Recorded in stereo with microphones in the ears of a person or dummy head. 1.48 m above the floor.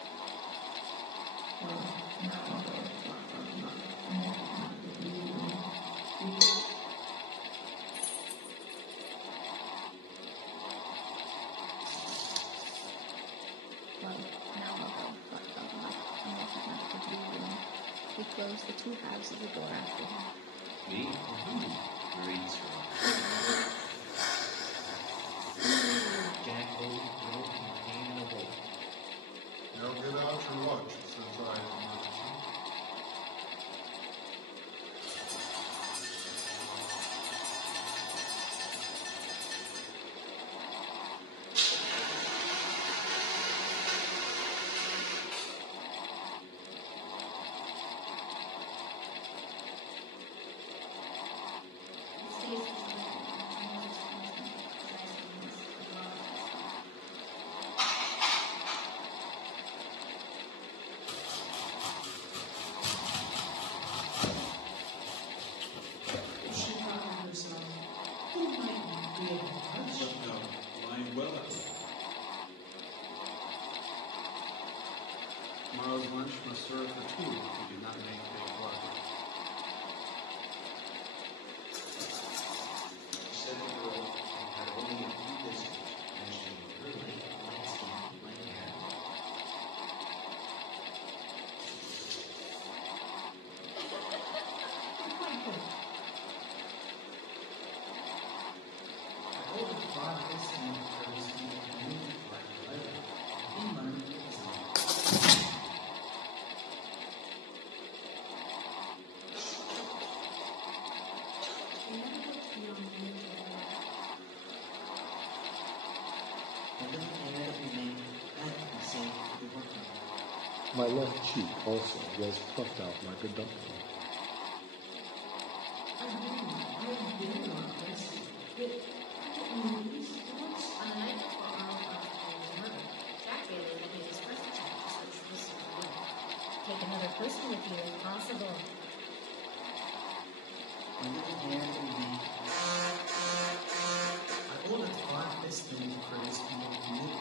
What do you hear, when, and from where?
1.6 s a woman speaking: 35° right (ahead or behind), 2.5 m
6.4 s a cowbell: 60° left (ahead or behind), 1.5 m
7.9 s keys jangling: 60° left (ahead or behind), 1.5 m
11.9 s scissors: 60° right (ahead or behind), 0.8 m
14.0 s a woman speaking: 40° right (ahead or behind), 0.5 m
20.9 s a man speaking: 45° right (ahead or behind), 1.3 m
22.9 s breathing: 55° left (ahead or behind), 0.6 m
26.4 s a man speaking: 10° left (ahead or behind), 2 m
29.7 s a man speaking: 70° right (ahead or behind), 1.3 m
35.0 s a bird: centre (ahead or behind), 3 m
41.5 s a blender: 60° right (ahead or behind), 3.5 m
45.3 s tearing paper: 10° left (ahead or behind), 4 m
52.2 s a woman speaking: 65° right (ahead or behind), 2 m
57.8 s dishes clattering: 15° left (ahead or behind), 3.5 m
61.1 s chopping: 25° left (ahead or behind), 0.7 m
66.5 s a woman speaking: 60° right (ahead or behind), 3 m
70.0 s a man speaking: 55° left (ahead or behind), 2.5 m
71.5 s a dropped coin: 30° right (ahead or behind), 6 m
75.7 s a man speaking: 50° left (ahead or behind), 1.1 m
81.7 s crumpling: 80° left, 2.5 m
83.3 s a man speaking: 35° left (ahead or behind), 5 m
86.7 s a man speaking: 15° left (ahead or behind), 4 m
91.6 s scissors: 20° left (ahead or behind), 2.5 m
93.5 s a giggle: 25° left (ahead or behind), 1.6 m
99.3 s a man speaking: 25° right (ahead or behind), 3.5 m
104.8 s writing: 70° left (ahead or behind), 0.9 m
109.3 s a cough: centre (ahead or behind), 1.9 m
111.8 s a woman speaking: 80° left, 2 m
116.8 s a man speaking: 25° right (ahead or behind), 1.7 m
120.7 s a man speaking: 10° right (ahead or behind), 0.6 m
126.0 s a woman speaking: 10° right (ahead or behind), 4.5 m
130.8 s a woman speaking: 90° left, 2 m
136.6 s a woman speaking: 35° left (ahead or behind), 0.7 m
141.0 s a man speaking: 20° left (ahead or behind), 2.5 m
142.5 s an alarm: 70° right (ahead or behind), 2 m
144.5 s a man speaking: 80° right, 1.9 m